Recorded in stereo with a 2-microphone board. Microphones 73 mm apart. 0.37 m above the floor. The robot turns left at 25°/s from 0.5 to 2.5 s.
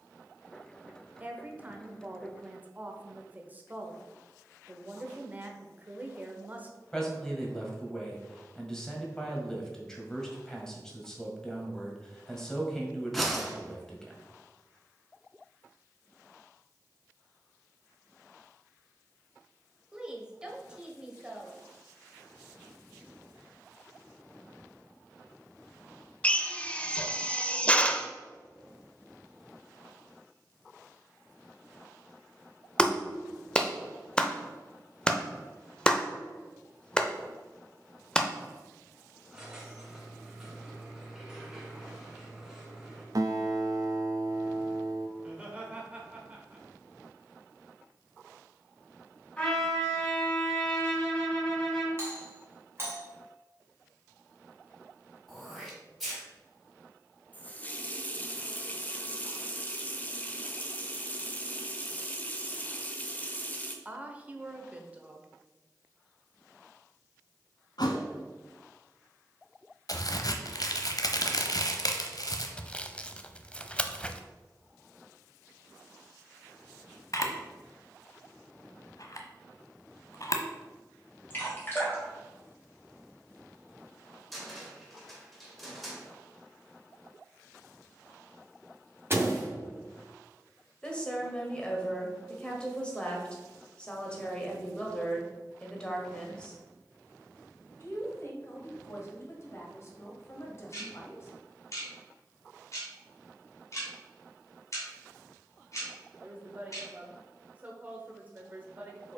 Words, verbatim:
Every time the ball lands off on the thick skull, the wonderful gnat with curly hair must... Presently they left the way, and descended by a lift and traversed a passage that sloped downward, and so came to a door of the lift again. Please, don't tease me so. Ah, you were a good dog. This ceremony over, the captive was left, solitary and bewildered, in the darkness. Do you think I'll be poisoned with tobacco smoke from a dozen bites? What is the budding club? So called from its members, budding for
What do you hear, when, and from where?
1.2 s a woman speaking: 25° right (ahead or behind), 0.9 m
6.9 s a man speaking: 5° left (ahead or behind), 1.6 m
13.1 s a whoosh: 5° left (ahead or behind), 1.1 m
19.9 s a woman speaking: 10° right (ahead or behind), 1.3 m
26.2 s a drill: 15° left (ahead or behind), 0.5 m
32.8 s a clap: 15° left (ahead or behind), 0.7 m
39.3 s a squeak: 5° right (ahead or behind), 1.7 m
43.1 s a guitar: 55° right (ahead or behind), 0.8 m
45.2 s laughter: 15° right (ahead or behind), 1.5 m
49.4 s a trumpet: 15° left (ahead or behind), 3 m
52.0 s a doorbell: 35° right (ahead or behind), 2.5 m
55.3 s throat clearing: centre (ahead or behind), 3 m
57.3 s a running tap: 20° left (ahead or behind), 0.7 m
63.9 s a woman speaking: 20° right (ahead or behind), 0.8 m
67.8 s a thud: 75° left (ahead or behind), 1.0 m
69.9 s a crack: 60° left (ahead or behind), 0.8 m
72.6 s sawing: 15° left (ahead or behind), 0.5 m
77.1 s a camera shutter: 50° left (ahead or behind), 0.9 m
81.3 s dripping: 25° left (ahead or behind), 2 m
84.3 s a cupboard door: centre (ahead or behind), 1.6 m
89.1 s a door slam: 35° right (ahead or behind), 2 m
90.8 s a woman speaking: 15° left (ahead or behind), 1.5 m
97.8 s a woman speaking: 40° left (ahead or behind), 1.6 m
100.7 s ticking: 45° left (ahead or behind), 2.5 m
106.2 s a woman speaking: 25° right (ahead or behind), 0.8 m